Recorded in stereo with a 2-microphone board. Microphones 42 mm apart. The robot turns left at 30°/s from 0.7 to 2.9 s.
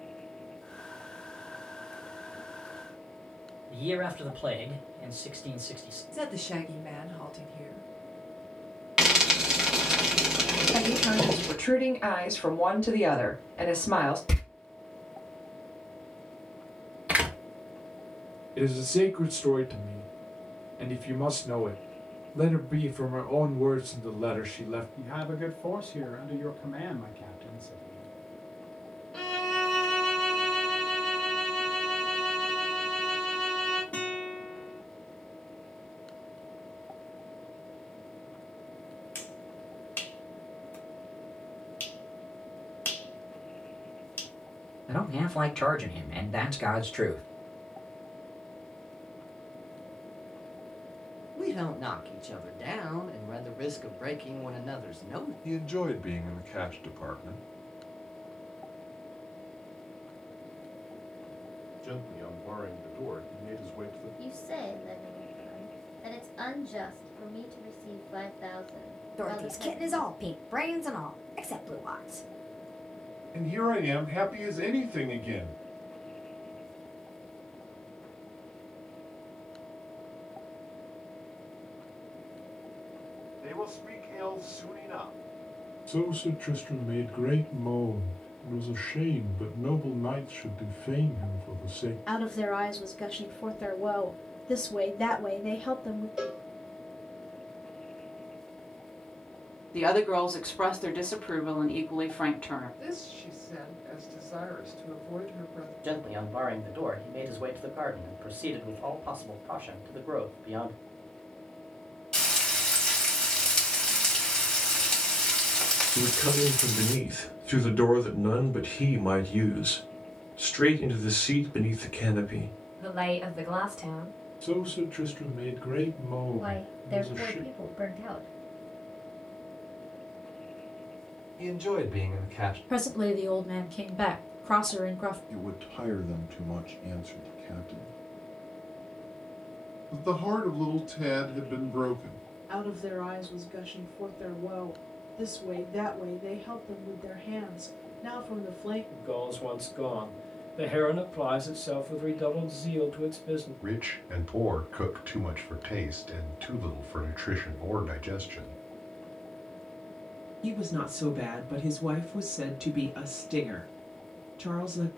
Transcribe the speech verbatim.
The year after the plague, in sixteen sixty-six. Is that the shaggy man halting here? And he turns his protruding eyes from one to the other, and his smiles. It is a sacred story to me, and if you must know it, let it be from her own words in the letter she left. You have a good force here under your command, my captain, said he. I don't half like charging him, and that's God's truth. We don't knock each other down and run the risk of breaking one another's nose. He enjoyed being in the catch department. Gently unbarring the door, he made his way to the... You say, Livingstone, that it's unjust for me to receive five thousand. Dorothy's kitten is all pink, brains and all, except blue eyes. And here I am, happy as anything again. They will speak ill soon enough. So Sir Tristram made great moan, and was ashamed that noble knights should defame him for the sake. Out of their eyes was gushing forth their woe. This way, that way, they helped them with... The other girls expressed their disapproval in equally frank terms. This, she said, as desirous to avoid her brother. Gently unbarring the door, he made his way to the garden and proceeded with all possible caution to the grove beyond. He would come in from beneath, through the door that none but he might use, straight into the seat beneath the canopy. The light of the glass town. So Sir Tristram made great moan. Why, there were four people burnt out. He enjoyed being in the catch. Presently the old man came back, crosser and gruff. It would tire them too much, answered the captain. But the heart of little Tad had been broken. Out of their eyes was gushing forth their woe. This way, that way, they helped them with their hands. Now from the flank... Gauls once gone, the heron applies itself with redoubled zeal to its business. Rich and poor cook too much for taste and too little for nutrition or digestion. He was not so bad, but his wife was said to be a stinger. Charles let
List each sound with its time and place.
3.7 s a man speaking: 35° right (ahead or behind), 1.0 m
6.1 s a woman speaking: 10° left (ahead or behind), 0.9 m
9.0 s frying: 15° right (ahead or behind), 0.9 m
10.7 s a woman speaking: 30° left (ahead or behind), 1.1 m
14.3 s a door slam: 10° left (ahead or behind), 0.6 m
17.1 s a door slam: 40° right (ahead or behind), 0.5 m
18.6 s a man speaking: 5° right (ahead or behind), 1.6 m
25.0 s a man speaking: 35° left (ahead or behind), 1.2 m
29.1 s a violin: 15° left (ahead or behind), 0.8 m
33.9 s a guitar: 30° left (ahead or behind), 0.8 m
39.1 s a finger snap: 55° left (ahead or behind), 0.6 m
44.9 s a man speaking: 15° left (ahead or behind), 1.0 m
51.4 s a woman speaking: 5° left (ahead or behind), 0.6 m
55.4 s a man speaking: 20° left (ahead or behind), 0.7 m
61.8 s a man speaking: 5° left (ahead or behind), 1.1 m
64.2 s a woman speaking: 25° left (ahead or behind), 1.7 m
69.2 s a woman speaking: centre (ahead or behind), 0.5 m
73.3 s a man speaking: 55° right (ahead or behind), 1.0 m
83.4 s a man speaking: 25° right (ahead or behind), 1.7 m
85.9 s a man speaking: 40° left (ahead or behind), 1.1 m
92.1 s a woman speaking: 20° left (ahead or behind), 0.7 m
96.2 s a cowbell: 15° right (ahead or behind), 1.2 m
99.7 s a woman speaking: 30° left (ahead or behind), 0.8 m
102.8 s a woman speaking: 10° right (ahead or behind), 1.5 m
105.8 s a man speaking: 50° right (ahead or behind), 0.9 m
112.1 s frying: 15° left (ahead or behind), 1.0 m
116.0 s a man speaking: 40° left (ahead or behind), 0.8 m
122.8 s a woman speaking: 15° right (ahead or behind), 1.5 m
124.4 s a man speaking: 30° left (ahead or behind), 1.0 m
126.4 s a woman speaking: 20° right (ahead or behind), 0.8 m
131.4 s a man speaking: 20° right (ahead or behind), 1.9 m
132.7 s a woman speaking: 15° left (ahead or behind), 0.7 m
135.3 s a man speaking: centre (ahead or behind), 1.2 m
139.9 s a man speaking: 10° right (ahead or behind), 1.3 m
142.5 s a woman speaking: 20° right (ahead or behind), 1.5 m
148.9 s a man speaking: 5° left (ahead or behind), 0.9 m
153.6 s a man speaking: 40° right (ahead or behind), 0.8 m
160.4 s a woman speaking: 15° right (ahead or behind), 1.1 m